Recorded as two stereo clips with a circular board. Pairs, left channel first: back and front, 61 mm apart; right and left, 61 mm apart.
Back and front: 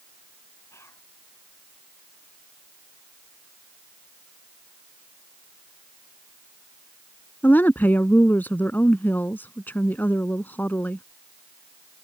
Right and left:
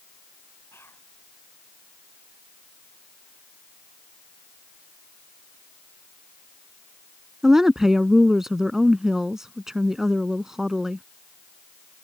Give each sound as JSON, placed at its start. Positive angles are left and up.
{"t": 0.7, "sound": "whispering", "azimuth_deg": -140}
{"t": 7.4, "sound": "a woman speaking", "azimuth_deg": 165}